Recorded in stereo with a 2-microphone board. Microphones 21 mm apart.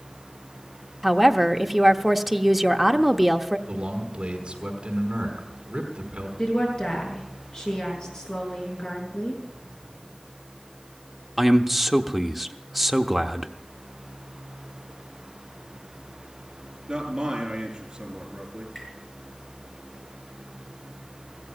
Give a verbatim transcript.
However, if you are forced to use your automobile for the long blade swept in an arc, ripped the pelt. Did what die? She asked slowly and guardedly. I am so pleased, so glad. Not mine, I answered somewhat roughly.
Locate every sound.
1.0 s a woman speaking: 10° right (ahead or behind), 0.7 m
3.7 s a man speaking: 50° right (ahead or behind), 4.5 m
6.4 s a woman speaking: 45° left (ahead or behind), 7 m
11.4 s a man speaking: 10° right (ahead or behind), 0.8 m
16.9 s a man speaking: 35° right (ahead or behind), 5.5 m
18.8 s tapping: 15° left (ahead or behind), 6 m